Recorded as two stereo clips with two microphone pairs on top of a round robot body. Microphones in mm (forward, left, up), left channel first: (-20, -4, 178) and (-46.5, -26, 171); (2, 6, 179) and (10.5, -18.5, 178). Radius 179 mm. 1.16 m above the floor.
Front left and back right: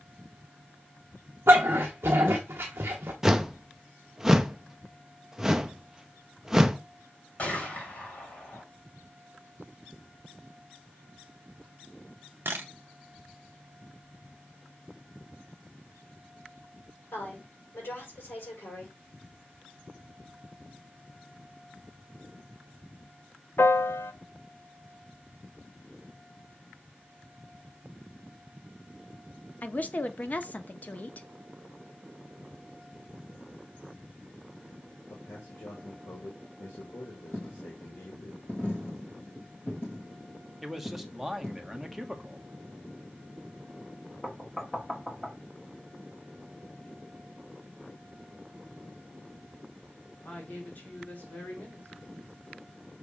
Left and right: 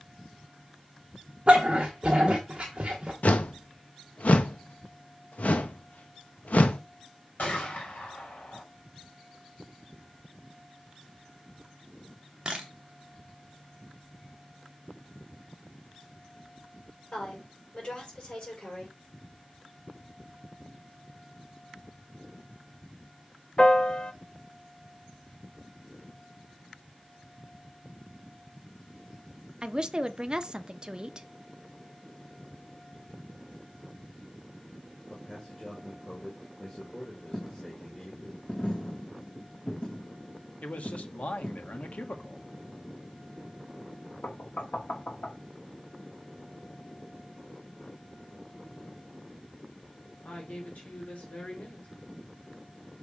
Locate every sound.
1.5 s a dog barking: 130° right, 0.6 m
3.2 s a whoosh: 135° left, 0.5 m
7.4 s a gunshot: 85° left, 3 m
12.4 s a camera shutter: 130° right, 0.5 m
17.1 s a woman speaking: 55° left, 4.5 m
23.6 s a piano: 55° left, 0.7 m
29.6 s a woman speaking: 10° right, 0.8 m
35.1 s a man speaking: 30° left, 1.8 m
37.3 s a dropped coin: 75° left, 1.5 m
40.6 s a man speaking: 135° left, 1.4 m
44.2 s knocking: 115° left, 1.8 m
50.2 s a woman speaking: 80° left, 3.5 m